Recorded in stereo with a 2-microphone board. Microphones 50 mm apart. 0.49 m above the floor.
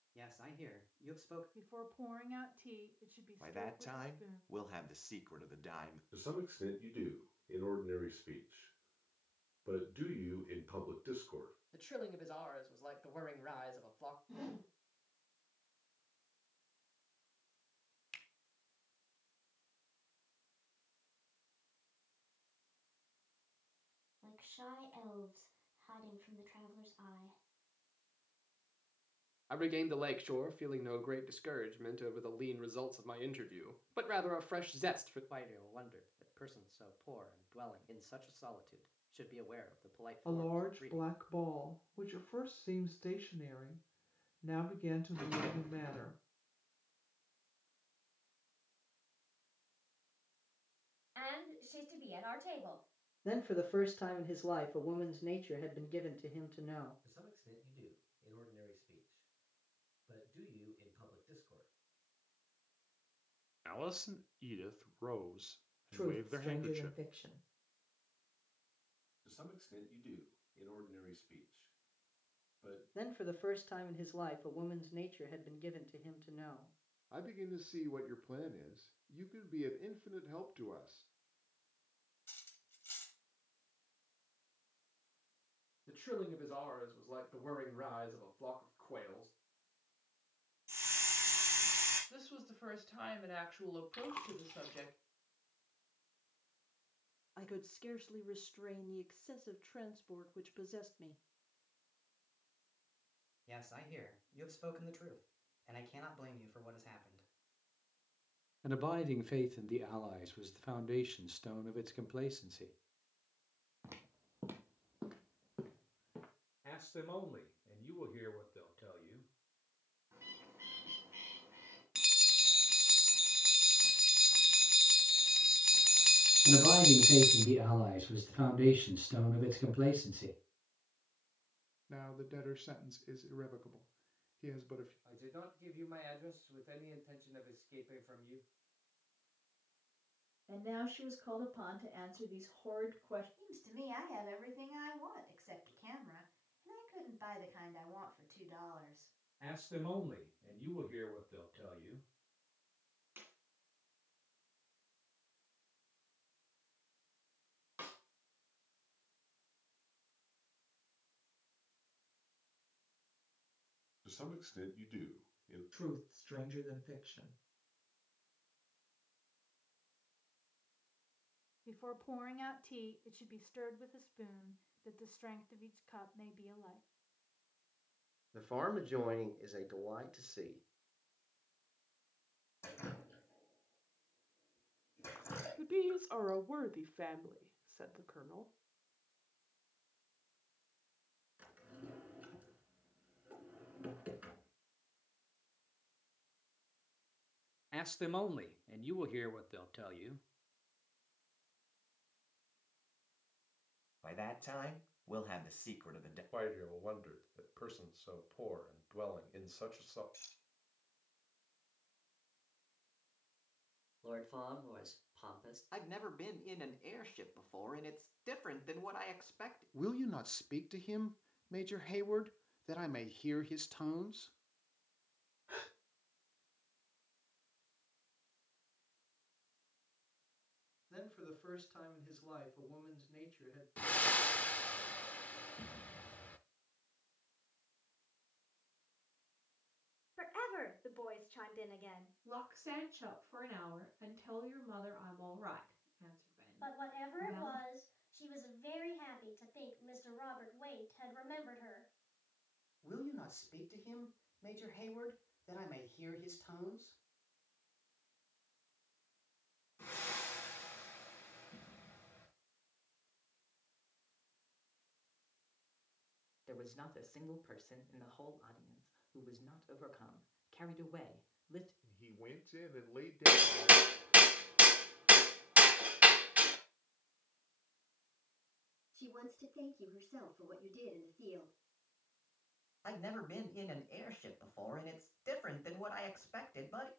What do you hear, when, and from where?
0.1 s a man speaking: 10° right (ahead or behind), 1.4 m
1.6 s a woman speaking: 40° right (ahead or behind), 1.3 m
3.4 s a man speaking: 5° right (ahead or behind), 0.7 m
6.1 s a man speaking: 50° right (ahead or behind), 2 m
11.7 s a man speaking: 15° left (ahead or behind), 2.5 m
14.3 s a whoosh: 10° right (ahead or behind), 3.5 m
18.1 s a finger snap: 10° left (ahead or behind), 1.1 m
24.2 s a woman speaking: 40° right (ahead or behind), 4 m
29.5 s a man speaking: 30° right (ahead or behind), 1.0 m
35.3 s a man speaking: 5° left (ahead or behind), 1.2 m
40.2 s a woman speaking: 40° left (ahead or behind), 1.1 m
45.1 s a rattle: 30° right (ahead or behind), 4.5 m
51.1 s a woman speaking: 65° right (ahead or behind), 3 m
53.2 s a man speaking: 35° left (ahead or behind), 1.2 m
57.0 s a man speaking: 55° right (ahead or behind), 6 m
63.6 s a man speaking: 10° right (ahead or behind), 0.8 m
65.9 s a woman speaking: 25° right (ahead or behind), 1.5 m
69.2 s a man speaking: 20° left (ahead or behind), 3 m
73.0 s a man speaking: 35° left (ahead or behind), 1.2 m
77.1 s a man speaking: 30° right (ahead or behind), 0.8 m
82.3 s cutlery clinking: 50° left (ahead or behind), 1.2 m
85.9 s a man speaking: 35° left (ahead or behind), 3 m
90.7 s a hiss: 65° right (ahead or behind), 3.5 m
92.1 s a woman speaking: 5° right (ahead or behind), 2.5 m
93.9 s chewing: 35° left (ahead or behind), 1.4 m
97.4 s a woman speaking: 20° left (ahead or behind), 0.7 m
103.5 s a man speaking: 5° left (ahead or behind), 3 m
108.6 s a man speaking: 10° right (ahead or behind), 1.0 m
113.8 s footsteps: 60° right (ahead or behind), 1.4 m; by 116.3 s 5° left (ahead or behind), 2.5 m
116.6 s a man speaking: 55° left (ahead or behind), 1.6 m
120.1 s a bird: 65° right (ahead or behind), 4 m
122.0 s a bell: 10° right (ahead or behind), 0.7 m
126.5 s a man speaking: 35° right (ahead or behind), 7 m
131.9 s a man speaking: 10° right (ahead or behind), 1.0 m
135.1 s a man speaking: 70° right (ahead or behind), 3.5 m
140.5 s a woman speaking: 70° right (ahead or behind), 5.5 m
143.4 s a woman speaking: 75° right (ahead or behind), 4 m
149.4 s a man speaking: 45° right (ahead or behind), 4 m
153.2 s a snare drum: 50° right (ahead or behind), 2.5 m
157.8 s a snare drum: 50° right (ahead or behind), 2.5 m
164.1 s a man speaking: 5° right (ahead or behind), 2.5 m
165.7 s a woman speaking: 15° right (ahead or behind), 5 m
171.7 s a woman speaking: 30° left (ahead or behind), 1.0 m
178.3 s a man speaking: 15° right (ahead or behind), 1.3 m
182.6 s dripping: 60° left (ahead or behind), 4 m
185.6 s a woman speaking: 30° right (ahead or behind), 0.8 m
191.4 s a drawer: 35° right (ahead or behind), 2.5 m
197.7 s a man speaking: 10° left (ahead or behind), 0.7 m
204.0 s a man speaking: 35° left (ahead or behind), 1.7 m
206.3 s a man speaking: centre (ahead or behind), 2 m
210.1 s keys jangling: 70° left (ahead or behind), 2 m
214.0 s a man speaking: 15° right (ahead or behind), 2.5 m
215.7 s a man speaking: 25° left (ahead or behind), 1.3 m
219.7 s a man speaking: 15° left (ahead or behind), 0.7 m
225.5 s a gasp: 35° right (ahead or behind), 6.5 m
230.9 s a man speaking: 20° left (ahead or behind), 3.5 m
233.8 s breathing: 35° left (ahead or behind), 0.5 m
240.2 s a woman speaking: 35° left (ahead or behind), 1.6 m
242.2 s a woman speaking: 80° right, 5.5 m
246.6 s a woman speaking: 60° left (ahead or behind), 3.5 m
252.8 s a man speaking: 70° left (ahead or behind), 3 m
259.8 s breathing: 45° left (ahead or behind), 3.5 m
266.5 s a man speaking: 10° left (ahead or behind), 1.6 m
271.8 s a man speaking: 40° left (ahead or behind), 1.2 m
273.2 s hammering: 35° right (ahead or behind), 1.0 m
278.9 s a woman speaking: 80° right, 6.5 m
282.8 s a man speaking: 65° left (ahead or behind), 3 m